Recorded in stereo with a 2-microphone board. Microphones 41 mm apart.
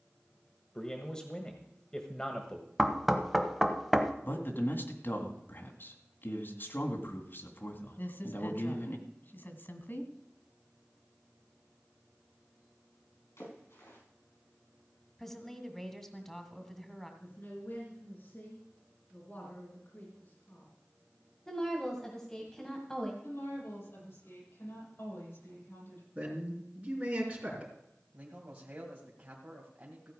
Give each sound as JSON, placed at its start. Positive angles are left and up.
{"t": 0.8, "sound": "a man speaking", "side_deg": 15, "distance_m": 1.3}
{"t": 2.8, "sound": "knocking", "side_deg": -5, "distance_m": 1.1}
{"t": 4.2, "sound": "a man speaking", "side_deg": 55, "distance_m": 2.0}
{"t": 8.0, "sound": "a woman speaking", "side_deg": 55, "distance_m": 1.9}
{"t": 13.4, "sound": "a splash", "side_deg": 80, "distance_m": 6.0}
{"t": 15.2, "sound": "a woman speaking", "side_deg": 10, "distance_m": 1.5}
{"t": 17.2, "sound": "a man speaking", "side_deg": 50, "distance_m": 3.5}
{"t": 21.5, "sound": "a woman speaking", "side_deg": 10, "distance_m": 1.8}
{"t": 23.2, "sound": "a woman speaking", "side_deg": 70, "distance_m": 9.0}
{"t": 26.1, "sound": "a man speaking", "side_deg": -25, "distance_m": 4.0}
{"t": 28.1, "sound": "a man speaking", "side_deg": -35, "distance_m": 2.0}